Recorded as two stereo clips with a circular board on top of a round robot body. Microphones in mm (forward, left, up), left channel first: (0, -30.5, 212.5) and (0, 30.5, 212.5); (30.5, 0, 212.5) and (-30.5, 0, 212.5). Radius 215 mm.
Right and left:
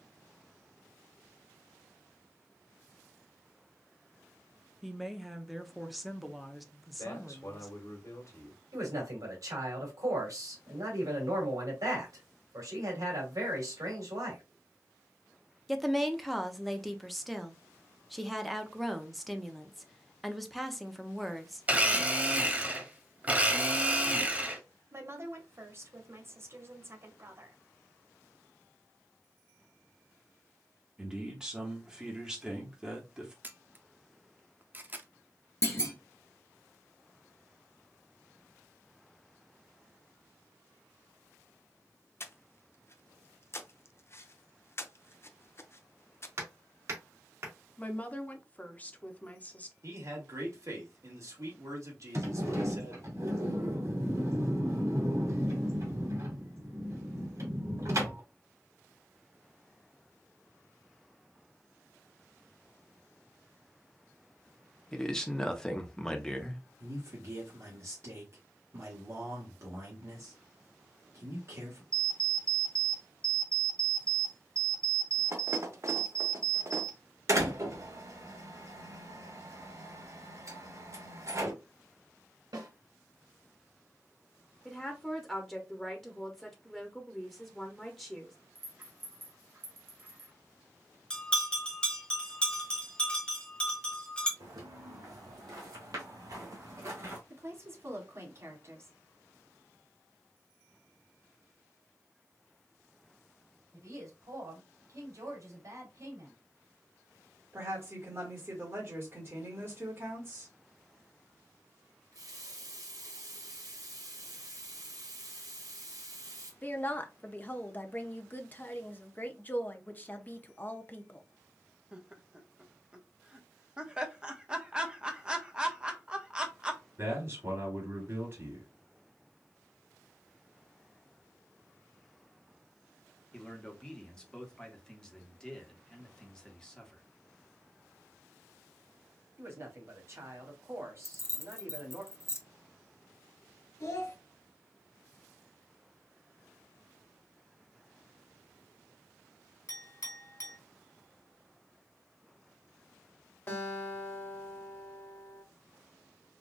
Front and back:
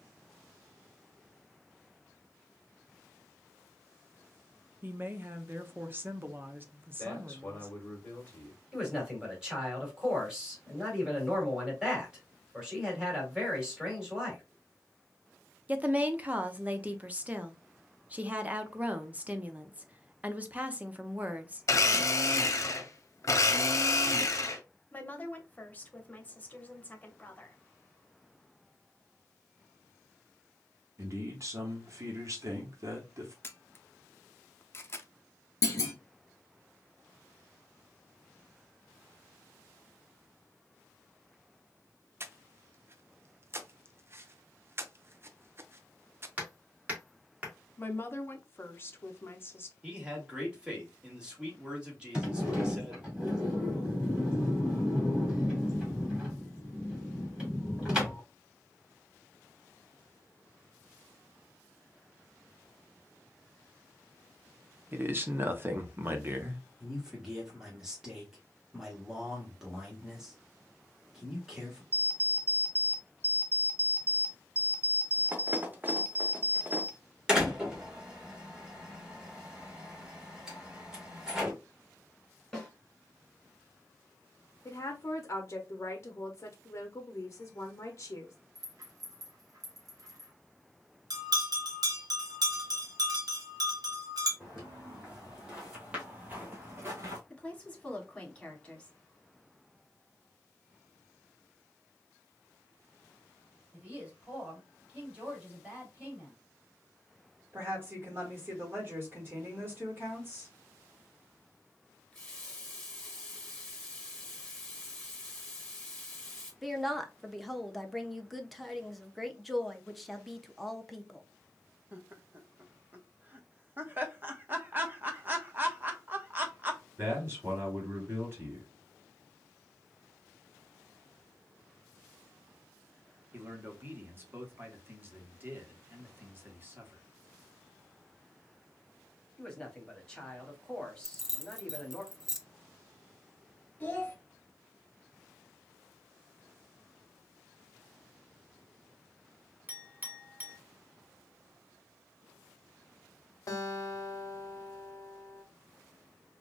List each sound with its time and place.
4.8 s a woman speaking: straight behind, 0.9 m
7.0 s a man speaking: 60° right, 1.5 m
8.7 s a man speaking: 100° left, 2 m
15.7 s a woman speaking: 175° right, 0.8 m
21.7 s a blender: 30° left, 1.0 m
24.9 s a woman speaking: 60° left, 1.3 m
31.0 s a man speaking: 165° left, 1.3 m
33.4 s a camera shutter: 40° left, 0.8 m
35.6 s a clunk: 45° right, 0.9 m
42.2 s breathing: 130° right, 0.6 m
46.4 s hammering: 120° left, 2 m
47.8 s a woman speaking: 35° right, 1.0 m
49.8 s a man speaking: 110° left, 2.0 m
52.1 s a sliding door: 105° left, 2.5 m
64.9 s a man speaking: 160° right, 1.0 m
66.8 s a man speaking: 100° left, 1.4 m
71.9 s an alarm clock: 125° left, 0.9 m
77.3 s a door slam: 105° left, 1.7 m
82.5 s a snare drum: 85° left, 1.8 m
84.7 s a woman speaking: 5° right, 1.0 m
88.5 s a rattle: 150° left, 0.8 m
91.1 s a bell: 165° right, 1.1 m
94.4 s footsteps: 105° left, 2.0 m; by 97.2 s 145° left, 0.5 m
97.3 s a woman speaking: 75° left, 1.9 m
103.7 s a woman speaking: 110° left, 2.5 m
107.5 s a woman speaking: 135° left, 2.0 m
112.1 s a running tap: 85° left, 1.6 m
116.6 s a woman speaking: 90° right, 0.9 m
121.9 s laughter: 155° left, 1.2 m
127.0 s a man speaking: 135° left, 2.5 m
133.3 s a man speaking: 160° right, 1.4 m
139.4 s a man speaking: 75° left, 1.8 m
141.0 s keys jangling: 95° right, 0.8 m
143.8 s a child speaking: 55° right, 1.4 m
149.7 s a clink: 120° right, 1.8 m
153.5 s a guitar: 35° right, 1.1 m